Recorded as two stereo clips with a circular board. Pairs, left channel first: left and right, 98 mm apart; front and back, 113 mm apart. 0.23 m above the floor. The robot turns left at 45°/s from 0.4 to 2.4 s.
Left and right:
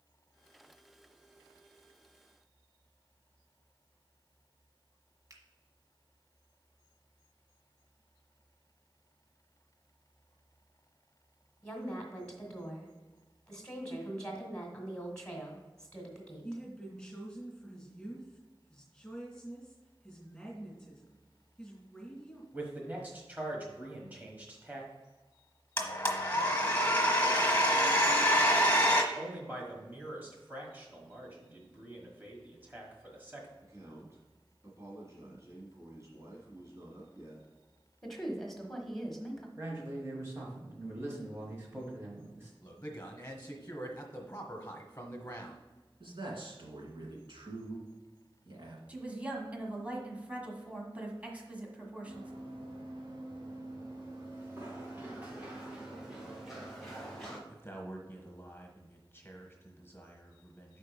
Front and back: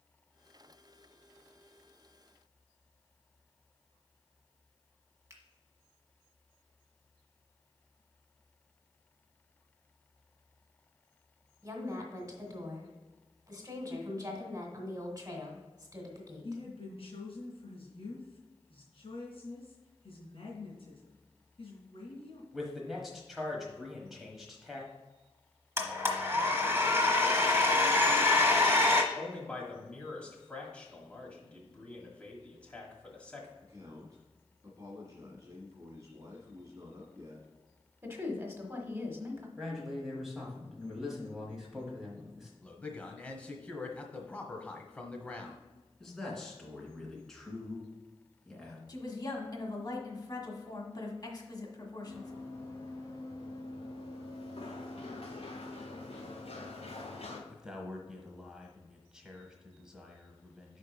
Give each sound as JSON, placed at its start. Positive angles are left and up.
{"t": 5.3, "sound": "a finger snap", "azimuth_deg": -125, "distance_m": 1.2}
{"t": 11.6, "sound": "a woman speaking", "azimuth_deg": 165, "distance_m": 1.7}
{"t": 16.4, "sound": "a woman speaking", "azimuth_deg": 5, "distance_m": 3.0}
{"t": 22.5, "sound": "a man speaking", "azimuth_deg": -95, "distance_m": 1.1}
{"t": 25.8, "sound": "a blender", "azimuth_deg": 135, "distance_m": 1.1}
{"t": 29.1, "sound": "a man speaking", "azimuth_deg": -60, "distance_m": 1.7}
{"t": 33.6, "sound": "a man speaking", "azimuth_deg": -135, "distance_m": 1.5}
{"t": 38.0, "sound": "a woman speaking", "azimuth_deg": 175, "distance_m": 1.2}
{"t": 39.6, "sound": "a man speaking", "azimuth_deg": -95, "distance_m": 1.5}
{"t": 42.6, "sound": "a man speaking", "azimuth_deg": 55, "distance_m": 1.1}
{"t": 46.0, "sound": "a man speaking", "azimuth_deg": -85, "distance_m": 2.0}
{"t": 48.9, "sound": "a woman speaking", "azimuth_deg": -20, "distance_m": 1.5}
{"t": 52.0, "sound": "running footsteps", "azimuth_deg": -60, "distance_m": 2.0}
{"t": 57.5, "sound": "a man speaking", "azimuth_deg": 105, "distance_m": 1.2}